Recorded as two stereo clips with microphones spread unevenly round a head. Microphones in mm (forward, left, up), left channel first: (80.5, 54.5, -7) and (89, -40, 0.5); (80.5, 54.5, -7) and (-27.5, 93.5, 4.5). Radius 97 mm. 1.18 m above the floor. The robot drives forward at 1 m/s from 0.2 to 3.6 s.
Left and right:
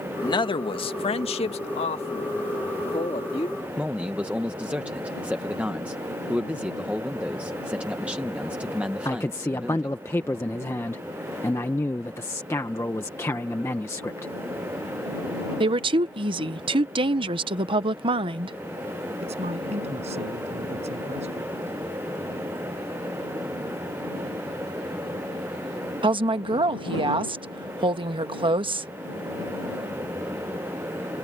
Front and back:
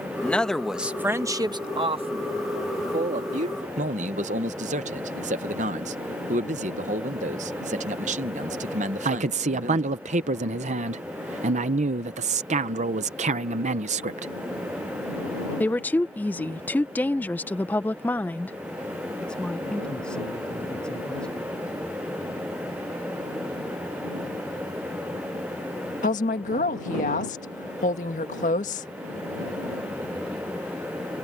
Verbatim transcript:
Another was friendship's offering. Full of beautiful. Molny was almost deserted, except for the guards, who were busy at the hall windows, setting up machine guns to command the fire. I could see a bundle of papers in his hand, and I knew that the scoundrel was carrying a manuscript. They were too easy, too dangerous to the public mind. That's why people say it's impossible. "How's my girl?" he asked, holding her close.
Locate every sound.
0.2 s a man speaking: 55° left; by 3.7 s 150° left
3.8 s a man speaking: 170° right
9.1 s a man speaking: 165° left
15.6 s a woman speaking: 90° right
19.2 s a man speaking: 105° right
26.0 s a woman speaking: 55° right